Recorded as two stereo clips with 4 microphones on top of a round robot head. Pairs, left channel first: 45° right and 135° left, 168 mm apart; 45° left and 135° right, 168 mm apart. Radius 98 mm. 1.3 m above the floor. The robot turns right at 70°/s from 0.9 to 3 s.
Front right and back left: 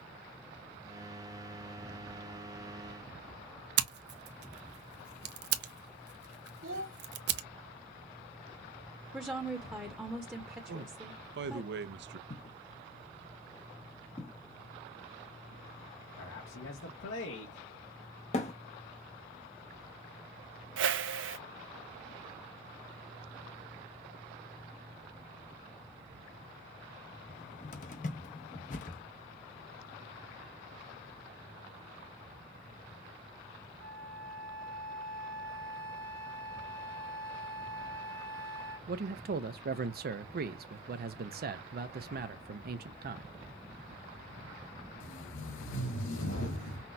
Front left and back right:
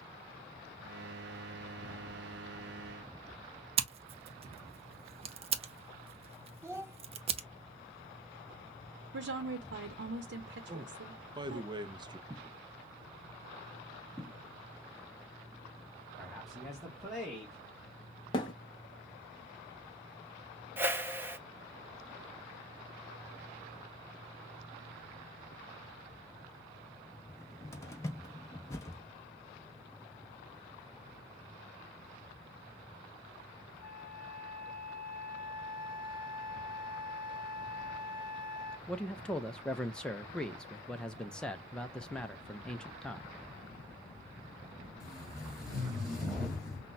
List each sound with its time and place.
3.8 s scissors: 165° left, 0.7 m
6.6 s a child speaking: 145° left, 1.8 m
9.1 s a woman speaking: 140° right, 0.8 m
10.7 s a man speaking: 155° left, 0.6 m
12.3 s footsteps: 65° right, 2.0 m; by 14.3 s 25° right, 1.3 m
16.2 s a man speaking: 50° right, 1.3 m
18.3 s a thud: 10° right, 0.7 m
20.8 s a whoosh: 145° left, 0.7 m
27.3 s a cupboard door: 25° right, 0.6 m
33.8 s a flute: 55° right, 2 m
38.9 s a man speaking: 125° left, 0.5 m
45.0 s tape being pulled: 50° right, 3.5 m